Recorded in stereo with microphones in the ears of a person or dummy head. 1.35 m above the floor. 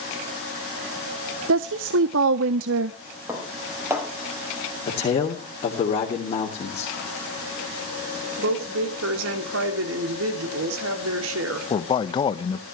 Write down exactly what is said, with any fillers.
Does he sleep all winter? A Tale of the Ragged Mountains. Both bakers and private individuals have their share. Or by God, in the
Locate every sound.
1.5 s a woman speaking: 75° right (ahead or behind), 0.8 m
3.3 s dishes clattering: 10° right (ahead or behind), 4 m
4.9 s a man speaking: 30° left (ahead or behind), 2.5 m
8.4 s a woman speaking: 85° right, 3 m
11.7 s a man speaking: 30° left (ahead or behind), 1.0 m